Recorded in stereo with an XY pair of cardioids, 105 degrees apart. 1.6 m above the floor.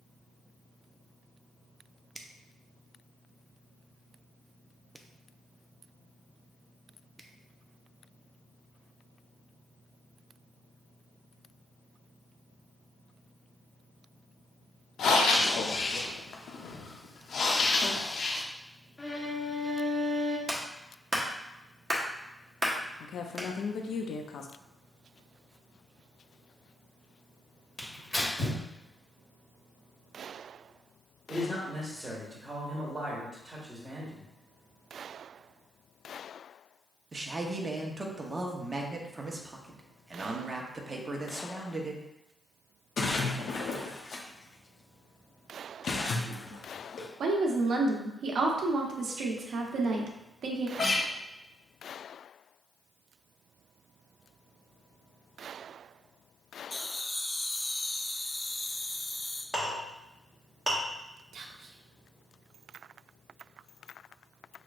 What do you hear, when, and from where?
2.1 s a finger snap: 5° right, 0.6 m
15.0 s breathing: 60° left, 0.8 m
19.0 s a violin: 15° left, 0.9 m
20.5 s a clap: 10° right, 1.2 m
23.0 s a woman speaking: 60° left, 0.5 m
27.8 s tearing paper: 25° left, 1.7 m
31.3 s a man speaking: 20° right, 1.4 m
37.1 s a man speaking: 20° right, 0.9 m
43.0 s a splash: 50° left, 0.9 m
47.2 s a woman speaking: 55° right, 1.0 m
50.8 s a guitar: 40° left, 1.0 m
56.7 s laughter: 25° left, 1.4 m
59.5 s a clink: 10° left, 1.6 m
61.3 s whispering: 55° right, 1.0 m